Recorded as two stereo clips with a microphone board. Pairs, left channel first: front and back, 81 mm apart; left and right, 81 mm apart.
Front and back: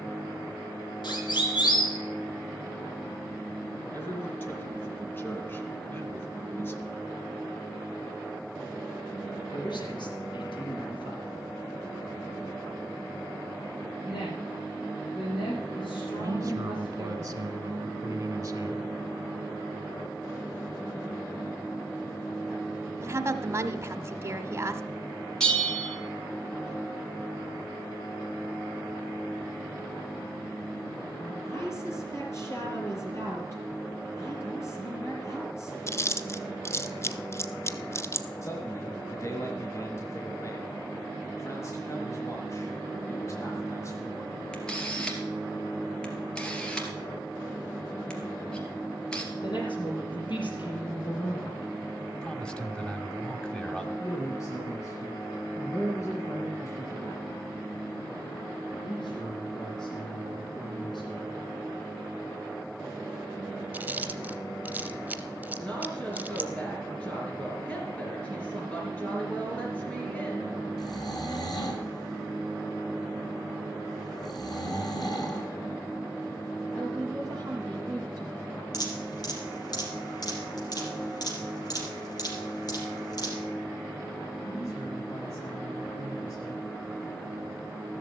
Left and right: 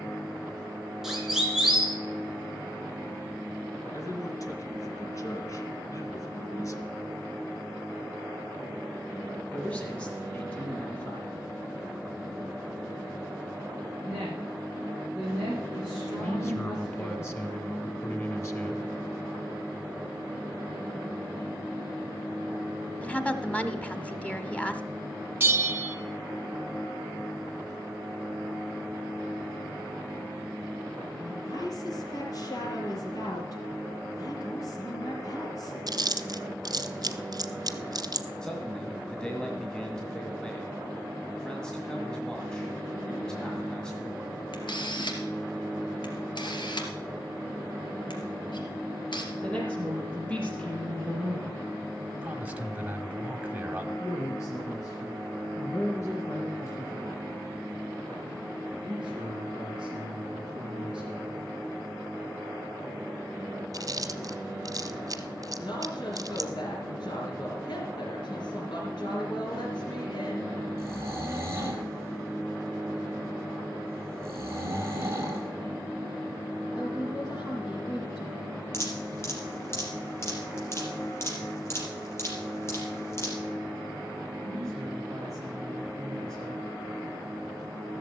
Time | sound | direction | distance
1.0 | a siren | 5° right | 3.5 m
3.9 | a man speaking | 60° left | 2 m
9.4 | a man speaking | 15° left | 4 m
14.0 | a woman speaking | 20° right | 8.5 m
16.2 | a man speaking | 140° left | 1.9 m
23.0 | a woman speaking | 155° left | 1.2 m
25.4 | a bell | 70° right | 1.2 m
31.2 | a woman speaking | 55° left | 5.5 m
35.9 | chewing | 55° right | 0.6 m
38.4 | a man speaking | 15° left | 1.8 m
44.5 | a camera shutter | 80° left | 2.5 m
49.3 | a woman speaking | 15° left | 5.5 m
52.2 | a man speaking | 60° right | 1.1 m
54.0 | a man speaking | 45° left | 2 m
58.8 | a man speaking | 10° right | 9 m
63.7 | chewing | 115° right | 0.9 m
65.6 | a woman speaking | 75° left | 4 m
70.8 | snoring | 35° right | 2.5 m
76.7 | a woman speaking | 70° left | 5 m
78.7 | dripping | 35° left | 4.5 m
84.4 | a man speaking | 35° right | 8.5 m